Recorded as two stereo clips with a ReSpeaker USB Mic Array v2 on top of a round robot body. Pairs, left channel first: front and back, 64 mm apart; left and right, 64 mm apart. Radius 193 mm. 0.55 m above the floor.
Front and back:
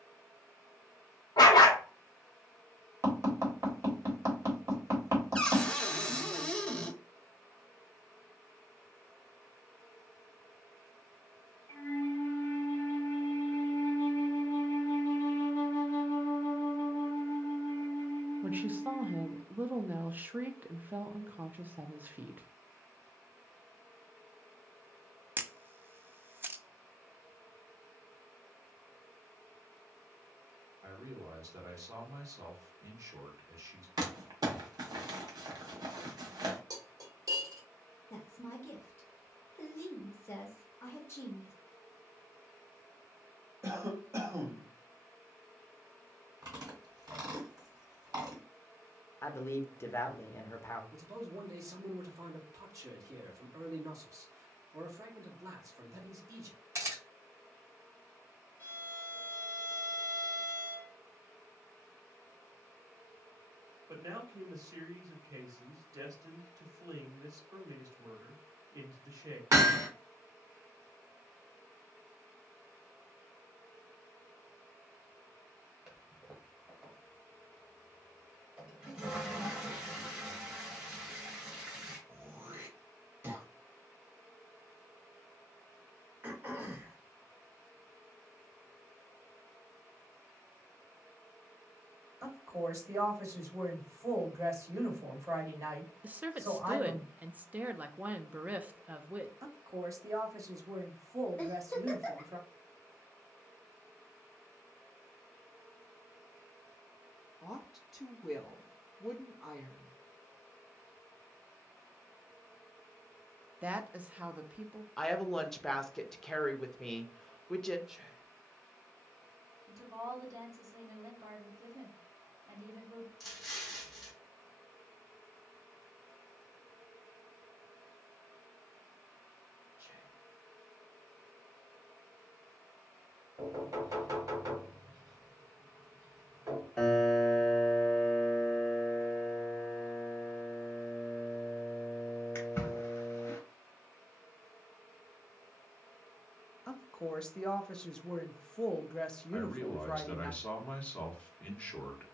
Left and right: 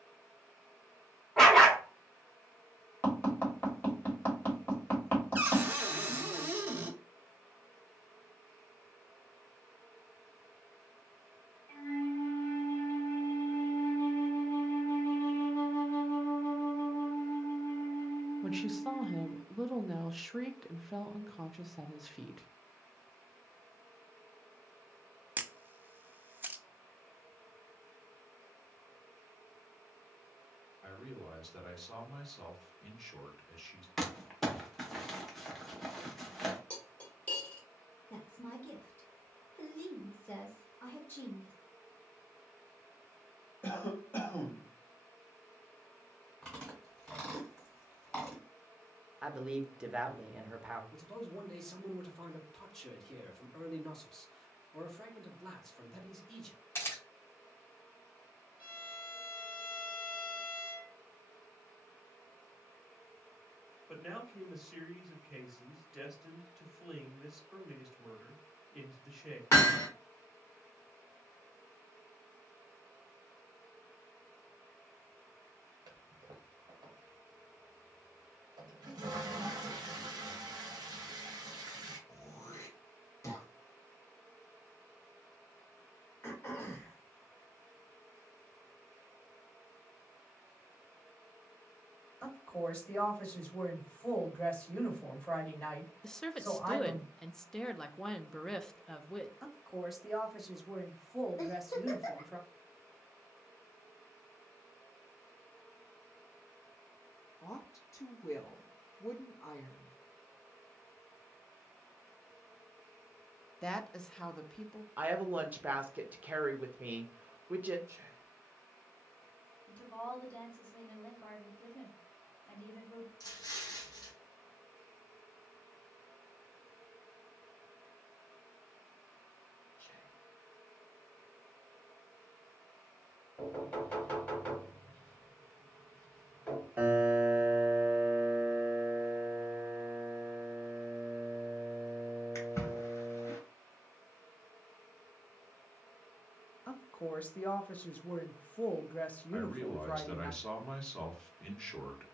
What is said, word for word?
When she saw him, little Nell shrieked and fell unconscious at his feet. I realized that I saw myself in short as she. That's my gift. Helene says I have genius. I believe devoutly in her power. And suppose one day someone were to find a potsherd here from early Knossos, or a fragment of glass from Lebanese Egypt. But now came a series of cases destined to fling this earliest murder into the shade. Of course, the officers were in full dress uniform Friday night. The servant so stood and stared like one bereft of wit. Of course, the officers were in full dress uniform Friday. Ought to will, wooden iron. That is how the people... I have a lunch basket to carry with me, which it... He took all the dances Lena Lippard would give him, and even would... Of course, the officers were in full dress uniform Friday night. I realized that I saw myself, in short,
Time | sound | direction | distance
1.4 | a dog barking | 10° left | 0.6 m
3.0 | tapping | 145° left | 1.5 m
5.3 | a cupboard door | 65° right | 0.9 m
11.7 | a flute | 45° left | 0.8 m
18.4 | a woman speaking | 175° right | 0.6 m
25.4 | a camera shutter | 140° right | 0.5 m
30.8 | a man speaking | straight behind | 1.3 m
34.0 | crumpling | 175° left | 0.7 m
36.7 | cutlery clinking | 160° left | 1.4 m
38.1 | a woman speaking | 40° left | 1.0 m
43.6 | a cough | 145° left | 1.3 m
46.4 | chewing | 165° left | 1.5 m
49.2 | a man speaking | 20° right | 0.8 m
50.9 | a man speaking | 175° left | 1.2 m
56.8 | a camera shutter | 140° left | 1.1 m
58.6 | a violin | 25° right | 1.2 m
63.9 | a man speaking | 175° right | 1.4 m
69.5 | hammering | 135° left | 0.5 m
75.9 | a toilet flushing | 110° right | 0.6 m
82.1 | throat clearing | 125° left | 1.3 m
86.2 | throat clearing | 130° left | 1.3 m
92.2 | a woman speaking | 160° left | 1.8 m
96.0 | a woman speaking | 160° left | 0.6 m
99.4 | a woman speaking | 175° right | 1.0 m
101.4 | a giggle | 70° left | 1.3 m
107.4 | a woman speaking | 90° left | 0.8 m
113.6 | a woman speaking | 155° left | 0.6 m
115.0 | a woman speaking | 75° right | 0.8 m
117.9 | whispering | 100° right | 1.0 m
119.7 | a woman speaking | 155° left | 1.8 m
123.2 | an explosion | 85° left | 0.9 m
129.8 | whispering | 140° left | 1.7 m
133.4 | knocking | 160° left | 1.6 m
136.8 | a piano | 75° right | 0.9 m
142.3 | a splash | 50° left | 1.1 m
146.7 | a woman speaking | 60° left | 0.7 m
149.3 | a man speaking | 30° left | 1.2 m